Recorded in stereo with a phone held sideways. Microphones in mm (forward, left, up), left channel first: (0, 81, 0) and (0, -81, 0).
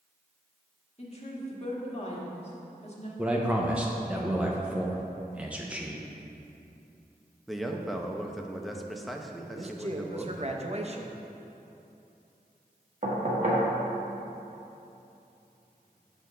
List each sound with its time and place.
1.0 s a woman speaking: 40° left (ahead or behind), 1.3 m
3.2 s a man speaking: 10° right (ahead or behind), 0.8 m
7.5 s a man speaking: centre (ahead or behind), 0.6 m
9.6 s a man speaking: 40° right (ahead or behind), 0.6 m
13.0 s knocking: 50° right (ahead or behind), 1.4 m